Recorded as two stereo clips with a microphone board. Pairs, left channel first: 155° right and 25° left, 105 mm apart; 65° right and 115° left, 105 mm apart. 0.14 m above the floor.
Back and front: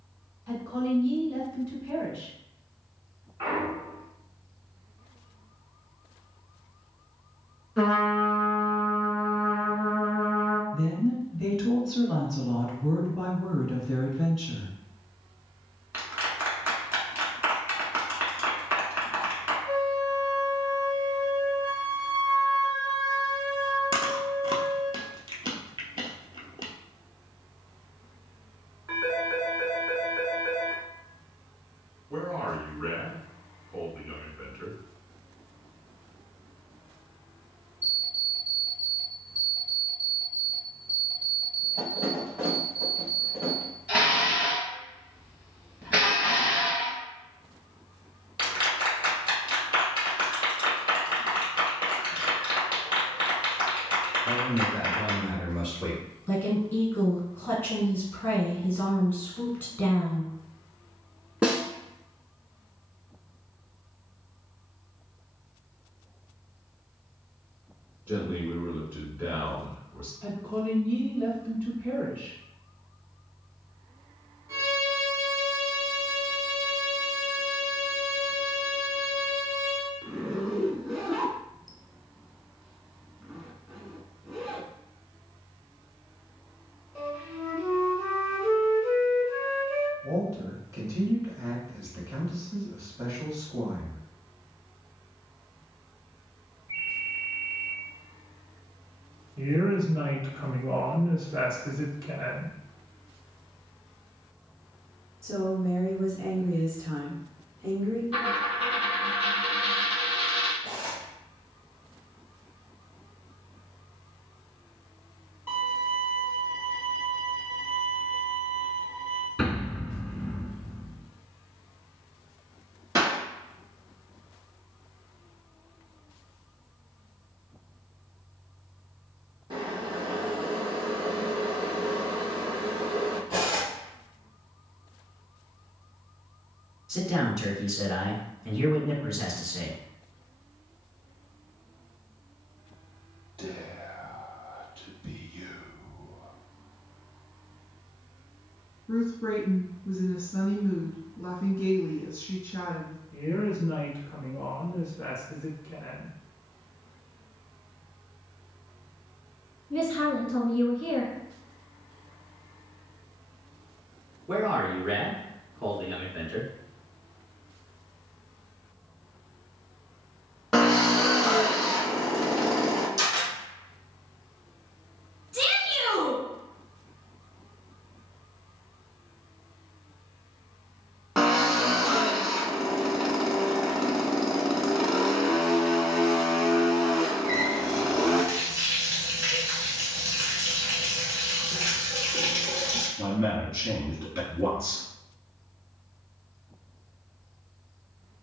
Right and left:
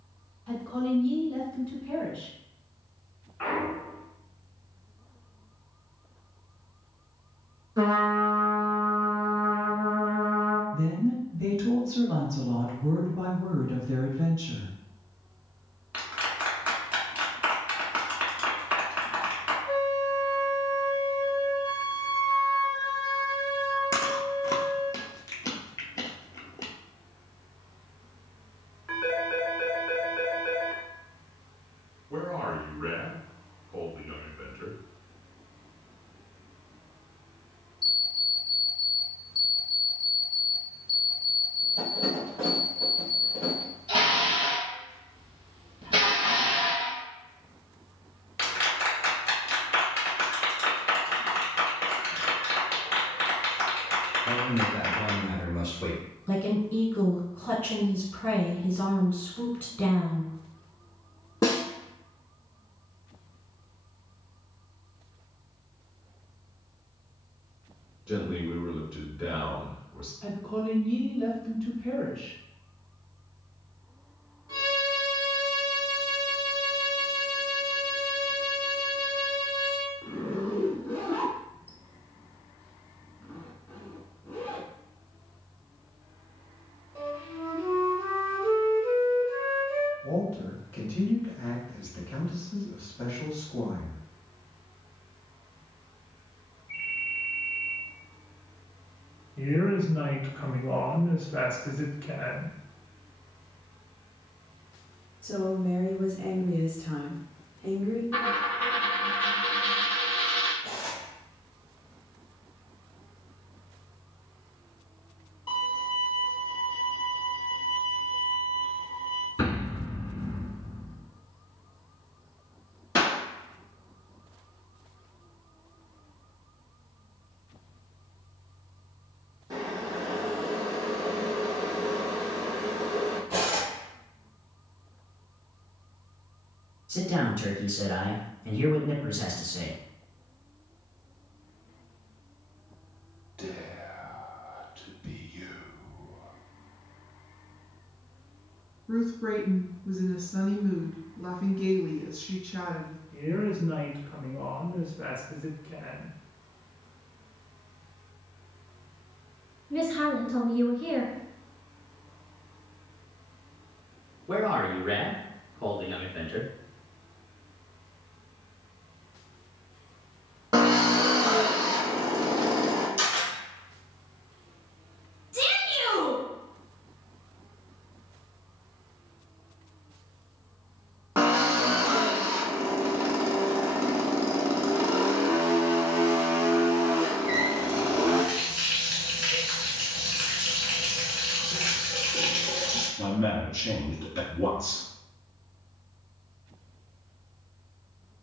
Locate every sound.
0.5 s a woman speaking: 5° right, 1.6 m
3.4 s a clunk: 15° left, 1.6 m
7.8 s a trumpet: 110° left, 0.8 m
10.7 s a woman speaking: 110° left, 1.2 m
15.9 s a clap: 55° left, 1.0 m
19.7 s a flute: 25° right, 0.6 m
23.9 s chewing: 10° right, 0.6 m
28.9 s a phone ringing: 10° left, 0.9 m
32.1 s a man speaking: 95° left, 1.4 m
37.8 s an alarm clock: 90° left, 1.9 m
43.9 s dishes clattering: 100° left, 1.4 m
48.4 s a clap: 5° right, 1.7 m
54.2 s a man speaking: 35° right, 1.9 m
56.3 s a woman speaking: 115° right, 1.1 m
61.4 s a snare drum: 50° right, 0.7 m
68.1 s a man speaking: 45° left, 1.7 m
70.2 s a woman speaking: 15° left, 1.1 m
74.5 s a violin: 75° left, 1.0 m
80.0 s a zipper: 60° right, 0.7 m
87.0 s a flute: 90° left, 1.1 m
90.0 s a man speaking: 15° right, 1.5 m
96.7 s a ringtone: 85° left, 2.0 m
99.4 s a woman speaking: straight ahead, 1.4 m
105.2 s a woman speaking: 5° right, 1.2 m
108.1 s a dropped coin: 5° left, 1.3 m
110.6 s cutlery clinking: 15° right, 1.4 m
115.5 s a violin: 40° right, 0.8 m
119.4 s an explosion: 80° right, 0.6 m
123.0 s a clap: 15° right, 1.8 m
129.5 s boiling: 60° left, 1.1 m
133.3 s cutlery clinking: 50° left, 1.7 m
136.9 s a man speaking: 95° left, 1.1 m
143.4 s whispering: 35° left, 1.9 m
148.9 s a woman speaking: 135° right, 1.6 m
153.1 s a woman speaking: straight behind, 1.5 m
159.7 s a woman speaking: 110° right, 1.5 m
164.3 s a man speaking: 65° left, 1.2 m
170.5 s a drill: 120° left, 0.9 m
173.0 s a camera shutter: 55° left, 1.2 m
175.3 s a shout: 60° right, 1.6 m
181.2 s a drill: 105° left, 0.5 m
187.2 s a running tap: 40° left, 0.9 m
193.0 s a man speaking: 25° right, 1.8 m